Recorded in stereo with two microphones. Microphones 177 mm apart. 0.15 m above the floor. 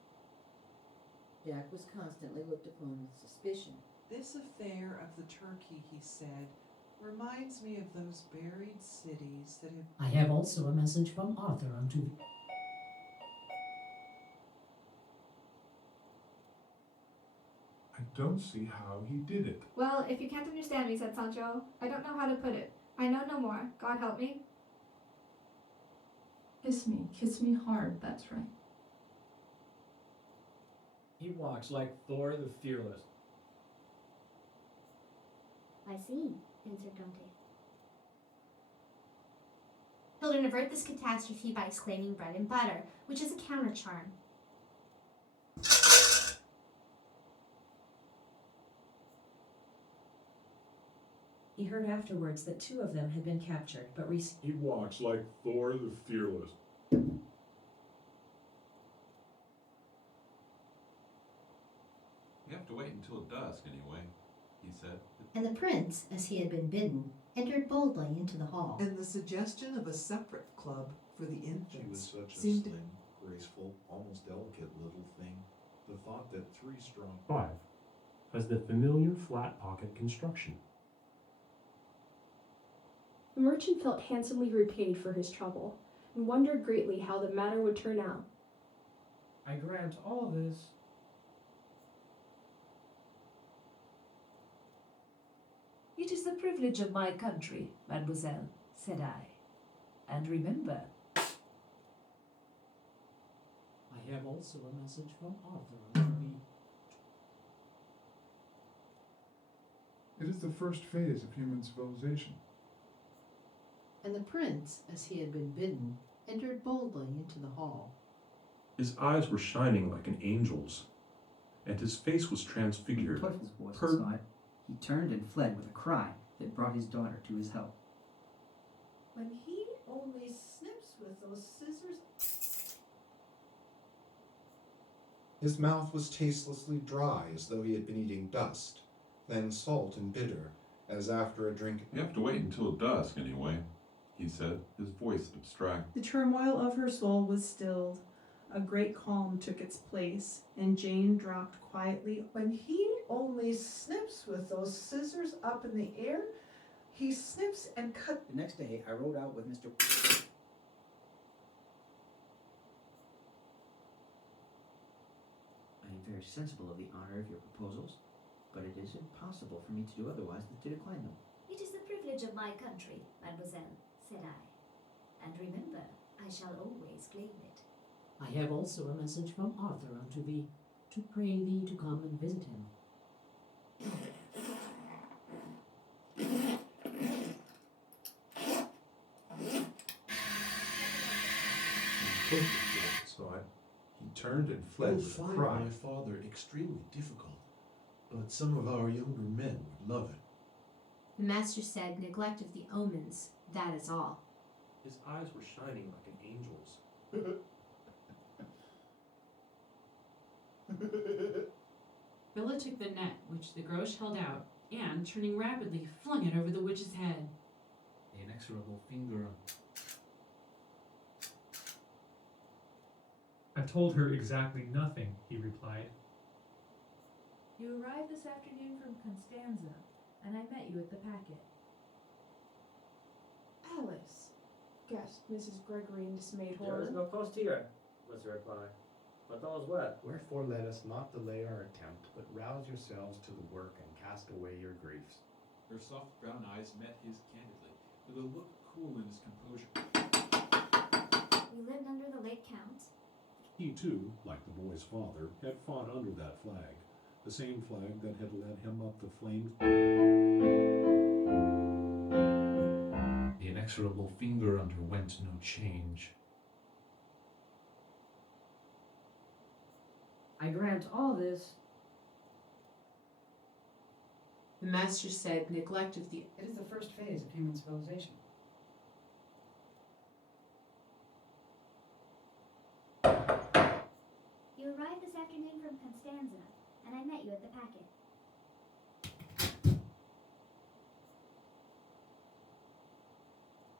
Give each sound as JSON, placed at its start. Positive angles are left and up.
{"t": 1.4, "sound": "a woman speaking", "side_deg": -25, "distance_m": 1.2}
{"t": 4.1, "sound": "a woman speaking", "side_deg": 25, "distance_m": 1.3}
{"t": 10.0, "sound": "a man speaking", "side_deg": -20, "distance_m": 2.0}
{"t": 12.2, "sound": "a chime", "side_deg": 5, "distance_m": 2.0}
{"t": 17.9, "sound": "a man speaking", "side_deg": 15, "distance_m": 1.6}
{"t": 19.8, "sound": "a woman speaking", "side_deg": -10, "distance_m": 1.1}
{"t": 26.6, "sound": "a woman speaking", "side_deg": 0, "distance_m": 1.9}
{"t": 31.2, "sound": "a man speaking", "side_deg": 0, "distance_m": 1.1}
{"t": 35.9, "sound": "a woman speaking", "side_deg": -30, "distance_m": 1.2}
{"t": 40.2, "sound": "a woman speaking", "side_deg": 5, "distance_m": 1.1}
{"t": 45.6, "sound": "a rattle", "side_deg": -20, "distance_m": 0.5}
{"t": 51.6, "sound": "a woman speaking", "side_deg": 10, "distance_m": 1.8}
{"t": 54.4, "sound": "a man speaking", "side_deg": -20, "distance_m": 1.2}
{"t": 56.9, "sound": "a thud", "side_deg": -45, "distance_m": 1.0}
{"t": 62.5, "sound": "a man speaking", "side_deg": -5, "distance_m": 1.2}
{"t": 65.3, "sound": "a woman speaking", "side_deg": -35, "distance_m": 1.4}
{"t": 68.8, "sound": "a woman speaking", "side_deg": 20, "distance_m": 1.1}
{"t": 71.7, "sound": "a man speaking", "side_deg": -35, "distance_m": 1.4}
{"t": 77.3, "sound": "a man speaking", "side_deg": -10, "distance_m": 2.0}
{"t": 83.4, "sound": "a woman speaking", "side_deg": -10, "distance_m": 1.7}
{"t": 89.5, "sound": "a man speaking", "side_deg": -45, "distance_m": 2.0}
{"t": 96.0, "sound": "a woman speaking", "side_deg": 5, "distance_m": 1.0}
{"t": 101.2, "sound": "a snare drum", "side_deg": 50, "distance_m": 1.5}
{"t": 103.9, "sound": "a man speaking", "side_deg": -15, "distance_m": 1.5}
{"t": 106.0, "sound": "a snare drum", "side_deg": -20, "distance_m": 1.7}
{"t": 110.2, "sound": "a man speaking", "side_deg": 10, "distance_m": 1.1}
{"t": 114.0, "sound": "a woman speaking", "side_deg": -25, "distance_m": 1.1}
{"t": 118.8, "sound": "a man speaking", "side_deg": -5, "distance_m": 1.2}
{"t": 123.0, "sound": "a man speaking", "side_deg": 20, "distance_m": 1.3}
{"t": 129.2, "sound": "a woman speaking", "side_deg": 30, "distance_m": 1.9}
{"t": 132.2, "sound": "keys jangling", "side_deg": 20, "distance_m": 0.8}
{"t": 135.4, "sound": "a man speaking", "side_deg": -40, "distance_m": 1.6}
{"t": 141.9, "sound": "a man speaking", "side_deg": 5, "distance_m": 1.3}
{"t": 145.9, "sound": "a woman speaking", "side_deg": 15, "distance_m": 1.8}
{"t": 152.3, "sound": "a woman speaking", "side_deg": 5, "distance_m": 2.0}
{"t": 158.3, "sound": "a man speaking", "side_deg": -20, "distance_m": 1.4}
{"t": 159.8, "sound": "a crack", "side_deg": 15, "distance_m": 1.6}
{"t": 165.8, "sound": "a man speaking", "side_deg": 25, "distance_m": 1.4}
{"t": 171.5, "sound": "a woman speaking", "side_deg": 20, "distance_m": 1.7}
{"t": 178.2, "sound": "a man speaking", "side_deg": 15, "distance_m": 1.1}
{"t": 183.8, "sound": "a zipper", "side_deg": 50, "distance_m": 0.6}
{"t": 190.1, "sound": "crushing", "side_deg": 5, "distance_m": 0.5}
{"t": 192.0, "sound": "a man speaking", "side_deg": 30, "distance_m": 1.2}
{"t": 194.8, "sound": "a man speaking", "side_deg": -35, "distance_m": 1.6}
{"t": 201.2, "sound": "a woman speaking", "side_deg": 15, "distance_m": 1.1}
{"t": 204.8, "sound": "a man speaking", "side_deg": 30, "distance_m": 1.2}
{"t": 207.1, "sound": "laughter", "side_deg": -25, "distance_m": 1.7}
{"t": 212.3, "sound": "a woman speaking", "side_deg": 15, "distance_m": 1.6}
{"t": 218.1, "sound": "a man speaking", "side_deg": 10, "distance_m": 1.9}
{"t": 219.5, "sound": "a camera shutter", "side_deg": 65, "distance_m": 0.7}
{"t": 223.6, "sound": "a man speaking", "side_deg": -20, "distance_m": 2.0}
{"t": 227.6, "sound": "a woman speaking", "side_deg": -25, "distance_m": 1.4}
{"t": 233.6, "sound": "a woman speaking", "side_deg": -25, "distance_m": 1.4}
{"t": 236.6, "sound": "a man speaking", "side_deg": -20, "distance_m": 1.1}
{"t": 240.0, "sound": "a man speaking", "side_deg": -20, "distance_m": 1.4}
{"t": 245.7, "sound": "a man speaking", "side_deg": 30, "distance_m": 1.8}
{"t": 249.8, "sound": "hammering", "side_deg": 35, "distance_m": 1.0}
{"t": 251.5, "sound": "a woman speaking", "side_deg": -25, "distance_m": 1.3}
{"t": 253.6, "sound": "a man speaking", "side_deg": -15, "distance_m": 1.2}
{"t": 259.6, "sound": "a piano", "side_deg": 35, "distance_m": 1.2}
{"t": 263.4, "sound": "a man speaking", "side_deg": -30, "distance_m": 2.0}
{"t": 270.4, "sound": "a man speaking", "side_deg": -5, "distance_m": 1.6}
{"t": 274.6, "sound": "a woman speaking", "side_deg": -20, "distance_m": 1.4}
{"t": 276.4, "sound": "a man speaking", "side_deg": -30, "distance_m": 1.9}
{"t": 283.0, "sound": "knocking", "side_deg": 5, "distance_m": 2.0}
{"t": 284.6, "sound": "a woman speaking", "side_deg": 5, "distance_m": 1.3}
{"t": 289.0, "sound": "tearing paper", "side_deg": -20, "distance_m": 2.0}